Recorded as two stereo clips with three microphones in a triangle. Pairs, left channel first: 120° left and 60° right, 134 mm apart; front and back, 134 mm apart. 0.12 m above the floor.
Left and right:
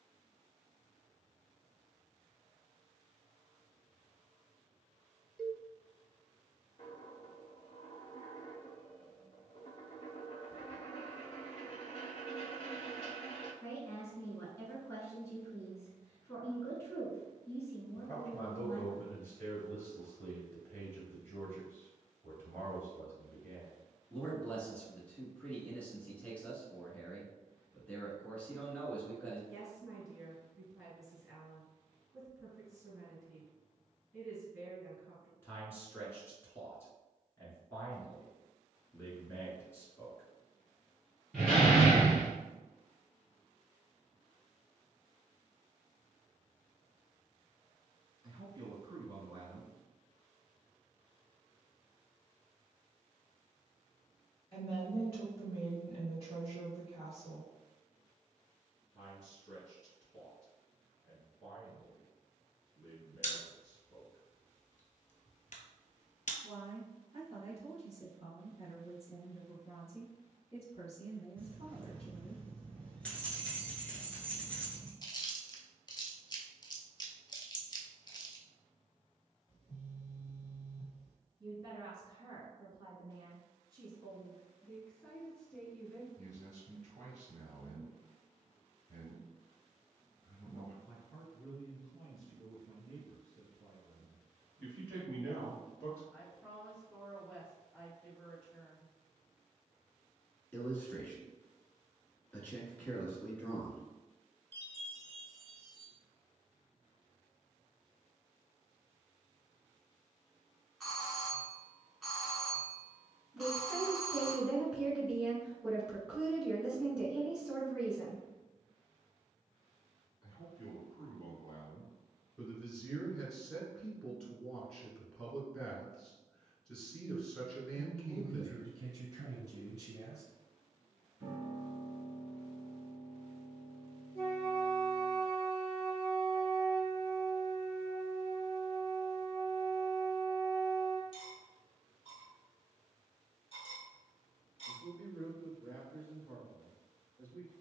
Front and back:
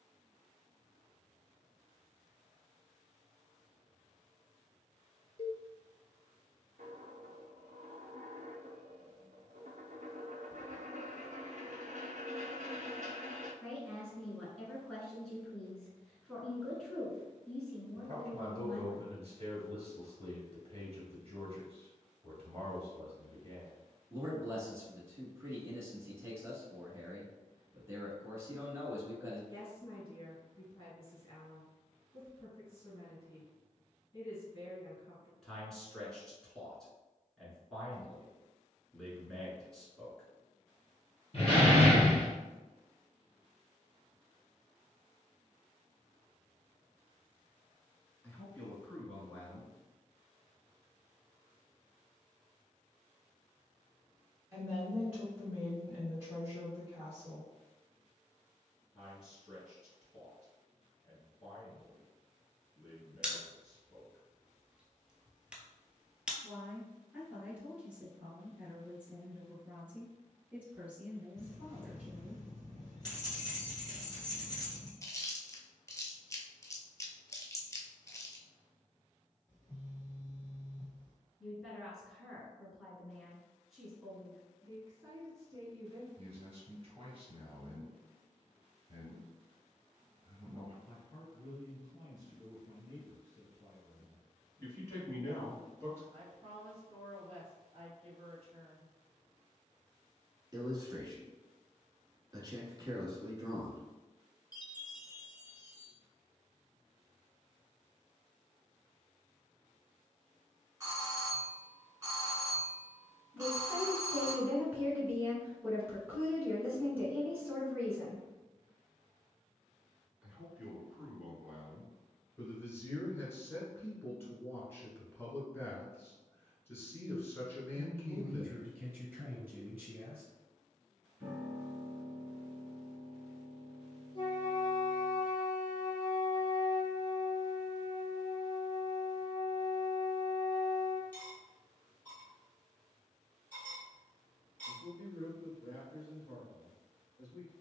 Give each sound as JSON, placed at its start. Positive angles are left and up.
{"t": 5.4, "sound": "a cowbell", "azimuth_deg": 35, "distance_m": 0.7}
{"t": 6.8, "sound": "a dropped coin", "azimuth_deg": 165, "distance_m": 0.9}
{"t": 13.6, "sound": "a woman speaking", "azimuth_deg": 80, "distance_m": 1.3}
{"t": 18.0, "sound": "a man speaking", "azimuth_deg": -175, "distance_m": 1.6}
{"t": 24.1, "sound": "a man speaking", "azimuth_deg": 180, "distance_m": 1.1}
{"t": 29.5, "sound": "a woman speaking", "azimuth_deg": 30, "distance_m": 1.9}
{"t": 35.4, "sound": "a man speaking", "azimuth_deg": 80, "distance_m": 1.5}
{"t": 41.3, "sound": "a door slam", "azimuth_deg": 30, "distance_m": 1.9}
{"t": 48.2, "sound": "a man speaking", "azimuth_deg": -65, "distance_m": 1.2}
{"t": 54.5, "sound": "a woman speaking", "azimuth_deg": 115, "distance_m": 1.7}
{"t": 58.9, "sound": "a man speaking", "azimuth_deg": 35, "distance_m": 1.8}
{"t": 63.2, "sound": "a pop", "azimuth_deg": 100, "distance_m": 0.5}
{"t": 66.4, "sound": "a woman speaking", "azimuth_deg": 100, "distance_m": 1.7}
{"t": 71.4, "sound": "keys jangling", "azimuth_deg": 40, "distance_m": 1.1}
{"t": 75.0, "sound": "chewing", "azimuth_deg": 65, "distance_m": 0.6}
{"t": 79.5, "sound": "a phone buzzing", "azimuth_deg": 75, "distance_m": 1.3}
{"t": 81.4, "sound": "a woman speaking", "azimuth_deg": -90, "distance_m": 1.2}
{"t": 84.6, "sound": "a woman speaking", "azimuth_deg": -170, "distance_m": 1.3}
{"t": 86.2, "sound": "a man speaking", "azimuth_deg": 170, "distance_m": 1.7}
{"t": 90.8, "sound": "a man speaking", "azimuth_deg": 35, "distance_m": 1.8}
{"t": 94.6, "sound": "a man speaking", "azimuth_deg": 55, "distance_m": 2.0}
{"t": 96.1, "sound": "a woman speaking", "azimuth_deg": -160, "distance_m": 1.5}
{"t": 100.5, "sound": "a man speaking", "azimuth_deg": 180, "distance_m": 1.2}
{"t": 104.5, "sound": "a chime", "azimuth_deg": -100, "distance_m": 1.1}
{"t": 110.8, "sound": "a doorbell", "azimuth_deg": -155, "distance_m": 1.5}
{"t": 113.3, "sound": "a woman speaking", "azimuth_deg": -130, "distance_m": 1.3}
{"t": 120.2, "sound": "a man speaking", "azimuth_deg": 105, "distance_m": 1.5}
{"t": 122.4, "sound": "a man speaking", "azimuth_deg": 40, "distance_m": 1.1}
{"t": 127.8, "sound": "a man speaking", "azimuth_deg": -110, "distance_m": 1.5}
{"t": 131.2, "sound": "a piano", "azimuth_deg": -125, "distance_m": 1.9}
{"t": 134.2, "sound": "a flute", "azimuth_deg": 50, "distance_m": 0.7}
{"t": 141.1, "sound": "cutlery clinking", "azimuth_deg": 75, "distance_m": 1.6}
{"t": 144.7, "sound": "a man speaking", "azimuth_deg": 50, "distance_m": 1.6}